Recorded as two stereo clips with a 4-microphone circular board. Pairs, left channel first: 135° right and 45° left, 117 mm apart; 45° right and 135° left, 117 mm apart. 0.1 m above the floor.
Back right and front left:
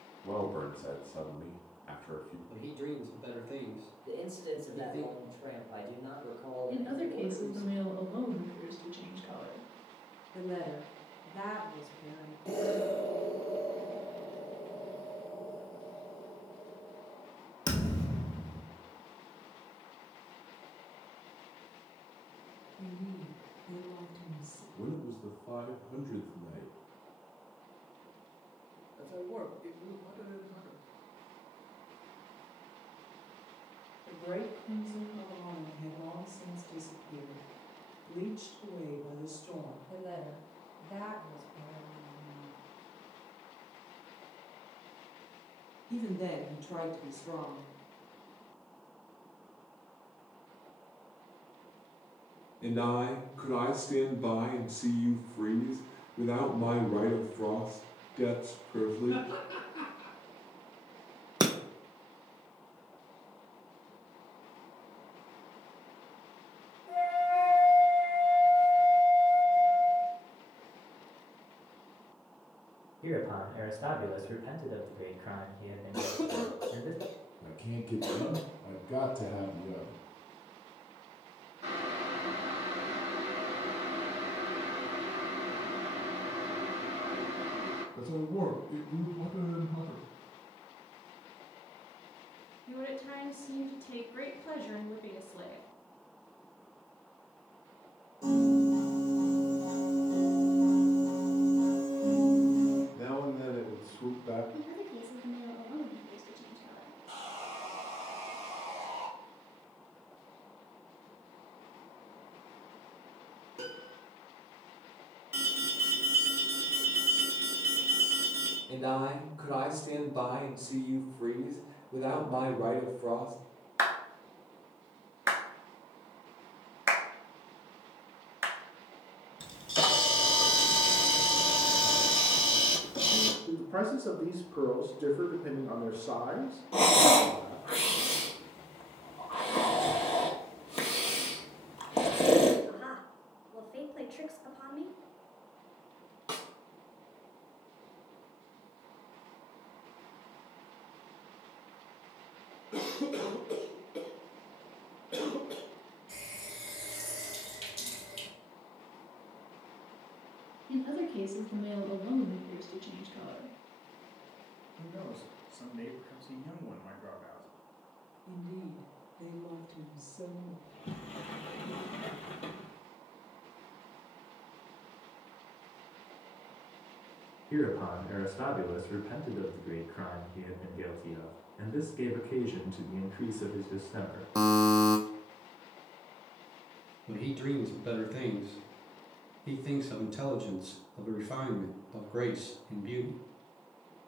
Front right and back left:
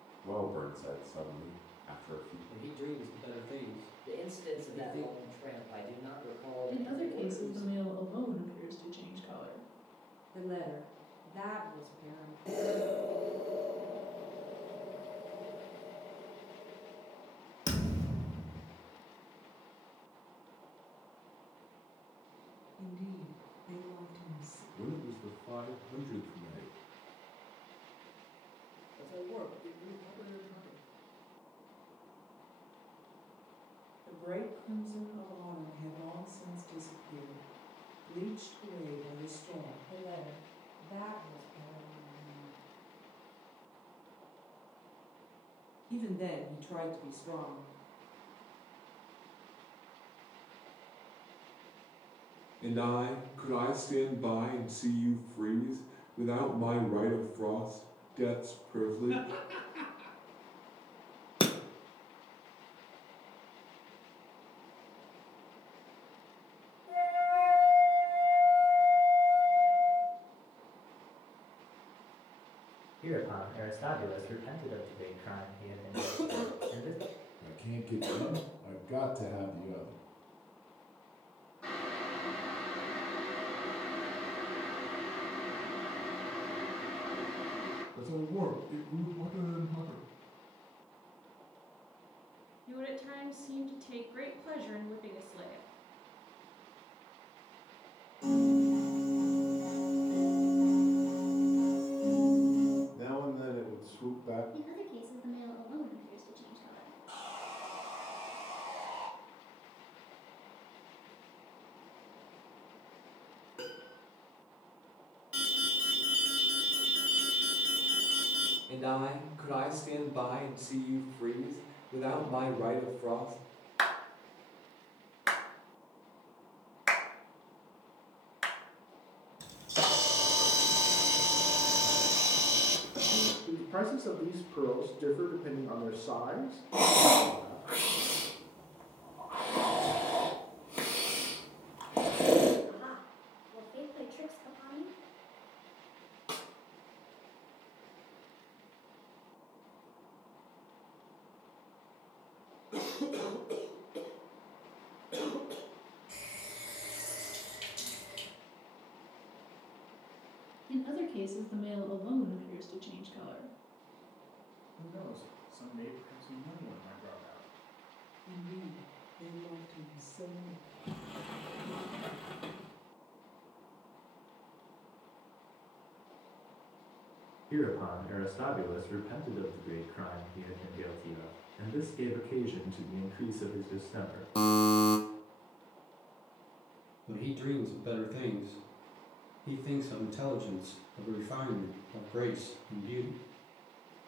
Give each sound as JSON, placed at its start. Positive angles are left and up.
{"t": 0.2, "sound": "a man speaking", "azimuth_deg": 165, "distance_m": 1.4}
{"t": 2.5, "sound": "a man speaking", "azimuth_deg": 5, "distance_m": 1.9}
{"t": 4.0, "sound": "a man speaking", "azimuth_deg": 55, "distance_m": 1.7}
{"t": 6.7, "sound": "a woman speaking", "azimuth_deg": -10, "distance_m": 1.9}
{"t": 10.3, "sound": "a woman speaking", "azimuth_deg": 155, "distance_m": 1.2}
{"t": 12.4, "sound": "an explosion", "azimuth_deg": -125, "distance_m": 1.7}
{"t": 17.7, "sound": "a thud", "azimuth_deg": -95, "distance_m": 1.1}
{"t": 22.8, "sound": "a woman speaking", "azimuth_deg": -145, "distance_m": 1.7}
{"t": 24.7, "sound": "a man speaking", "azimuth_deg": -120, "distance_m": 1.9}
{"t": 29.0, "sound": "a man speaking", "azimuth_deg": -15, "distance_m": 1.2}
{"t": 34.0, "sound": "a woman speaking", "azimuth_deg": -100, "distance_m": 2.0}
{"t": 39.9, "sound": "a woman speaking", "azimuth_deg": -35, "distance_m": 1.6}
{"t": 45.9, "sound": "a woman speaking", "azimuth_deg": -105, "distance_m": 1.5}
{"t": 52.6, "sound": "a man speaking", "azimuth_deg": -95, "distance_m": 1.6}
{"t": 59.1, "sound": "laughter", "azimuth_deg": -130, "distance_m": 1.8}
{"t": 61.4, "sound": "breaking glass", "azimuth_deg": -5, "distance_m": 0.5}
{"t": 66.9, "sound": "a flute", "azimuth_deg": -45, "distance_m": 1.7}
{"t": 73.0, "sound": "a man speaking", "azimuth_deg": 15, "distance_m": 2.5}
{"t": 75.9, "sound": "a cough", "azimuth_deg": -100, "distance_m": 1.4}
{"t": 77.4, "sound": "a man speaking", "azimuth_deg": -105, "distance_m": 1.9}
{"t": 81.6, "sound": "boiling", "azimuth_deg": 35, "distance_m": 1.6}
{"t": 87.9, "sound": "a man speaking", "azimuth_deg": -170, "distance_m": 1.9}
{"t": 92.7, "sound": "a woman speaking", "azimuth_deg": -155, "distance_m": 1.1}
{"t": 98.2, "sound": "a piano", "azimuth_deg": 50, "distance_m": 2.0}
{"t": 102.9, "sound": "a man speaking", "azimuth_deg": -90, "distance_m": 1.5}
{"t": 104.5, "sound": "a woman speaking", "azimuth_deg": 15, "distance_m": 1.9}
{"t": 107.1, "sound": "sawing", "azimuth_deg": 65, "distance_m": 1.7}
{"t": 113.6, "sound": "a piano", "azimuth_deg": 25, "distance_m": 1.5}
{"t": 115.3, "sound": "an alarm", "azimuth_deg": 75, "distance_m": 1.0}
{"t": 118.7, "sound": "a man speaking", "azimuth_deg": 60, "distance_m": 1.8}
{"t": 123.8, "sound": "a clap", "azimuth_deg": 45, "distance_m": 0.9}
{"t": 129.4, "sound": "a camera shutter", "azimuth_deg": -165, "distance_m": 0.7}
{"t": 133.5, "sound": "a man speaking", "azimuth_deg": 5, "distance_m": 1.3}
{"t": 136.7, "sound": "breathing", "azimuth_deg": -120, "distance_m": 1.0}
{"t": 142.7, "sound": "a woman speaking", "azimuth_deg": -50, "distance_m": 1.3}
{"t": 146.3, "sound": "a snare drum", "azimuth_deg": 95, "distance_m": 0.8}
{"t": 152.7, "sound": "a cough", "azimuth_deg": -80, "distance_m": 1.3}
{"t": 156.1, "sound": "a running tap", "azimuth_deg": 50, "distance_m": 1.8}
{"t": 160.7, "sound": "a woman speaking", "azimuth_deg": 40, "distance_m": 2.0}
{"t": 164.8, "sound": "a man speaking", "azimuth_deg": -50, "distance_m": 1.8}
{"t": 168.3, "sound": "a woman speaking", "azimuth_deg": 25, "distance_m": 1.5}
{"t": 170.6, "sound": "a sliding door", "azimuth_deg": -135, "distance_m": 0.5}
{"t": 177.5, "sound": "a man speaking", "azimuth_deg": -105, "distance_m": 1.9}
{"t": 184.3, "sound": "a buzzer", "azimuth_deg": -15, "distance_m": 0.6}
{"t": 187.1, "sound": "a man speaking", "azimuth_deg": 125, "distance_m": 1.2}